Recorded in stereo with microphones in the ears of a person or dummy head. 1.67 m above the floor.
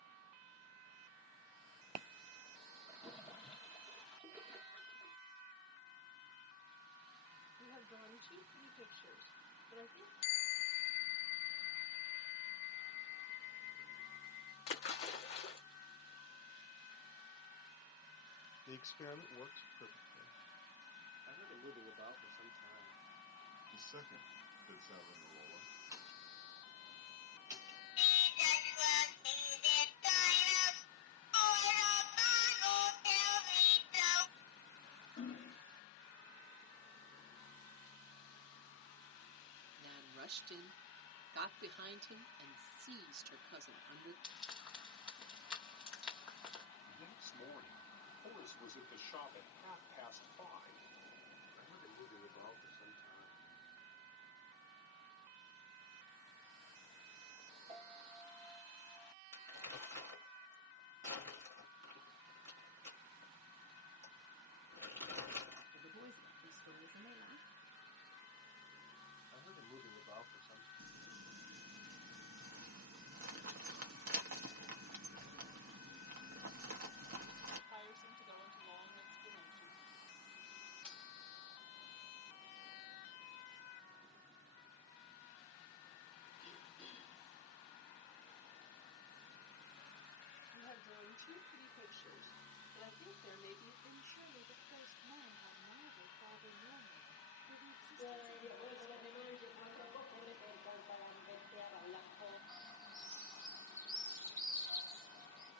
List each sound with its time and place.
2.9 s a splash: 15° right (ahead or behind), 1.1 m
7.6 s a woman speaking: 10° right (ahead or behind), 1.2 m
10.2 s a bell: 70° left (ahead or behind), 0.6 m
14.7 s a splash: 35° left (ahead or behind), 0.9 m
18.7 s a man speaking: 25° left (ahead or behind), 0.6 m
21.3 s a man speaking: 45° right (ahead or behind), 0.7 m
23.7 s a man speaking: 15° right (ahead or behind), 0.6 m
25.9 s a pop: 20° right (ahead or behind), 0.8 m
28.0 s singing: 80° left, 0.6 m
35.2 s hammering: 25° left (ahead or behind), 0.6 m
39.8 s a woman speaking: 60° right (ahead or behind), 0.6 m
44.2 s frying: 5° right (ahead or behind), 1.5 m
46.9 s a man speaking: 20° left (ahead or behind), 1.3 m
51.6 s a man speaking: 55° left (ahead or behind), 1.2 m
57.7 s a piano: 50° right (ahead or behind), 1.3 m
59.3 s crumpling: 40° right (ahead or behind), 1.1 m
65.7 s a woman speaking: 55° right (ahead or behind), 0.7 m
69.3 s a man speaking: 25° right (ahead or behind), 1.3 m
70.8 s crumpling: 50° right (ahead or behind), 0.6 m
77.7 s a woman speaking: 30° right (ahead or behind), 1.2 m
80.8 s a dropped coin: 5° left (ahead or behind), 1.9 m
86.4 s throat clearing: 10° left (ahead or behind), 1.9 m
90.5 s a woman speaking: 20° left (ahead or behind), 1.5 m
93.8 s a woman speaking: 45° right (ahead or behind), 1.1 m
98.0 s laughter: 45° left (ahead or behind), 0.7 m
102.5 s a bird: 55° right (ahead or behind), 1.4 m